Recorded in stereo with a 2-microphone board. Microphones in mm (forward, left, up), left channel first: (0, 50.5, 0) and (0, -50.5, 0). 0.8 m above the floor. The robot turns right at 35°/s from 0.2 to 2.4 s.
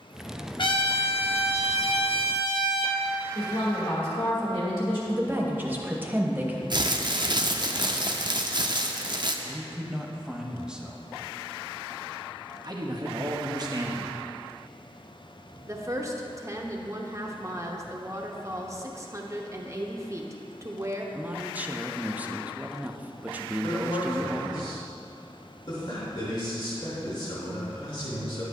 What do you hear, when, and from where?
0.6 s a trumpet: 55° left, 0.7 m; by 3.0 s 115° left, 0.7 m
3.4 s a woman speaking: 55° left (ahead or behind), 2 m
5.1 s a woman speaking: 20° right (ahead or behind), 1.0 m
6.7 s crumpling: 45° right (ahead or behind), 0.5 m
9.4 s a man speaking: 10° right (ahead or behind), 0.9 m
12.6 s a man speaking: 40° right (ahead or behind), 0.7 m
15.7 s a woman speaking: 30° right (ahead or behind), 0.7 m
21.1 s a man speaking: 15° right (ahead or behind), 0.5 m
23.6 s a man speaking: 55° left (ahead or behind), 3 m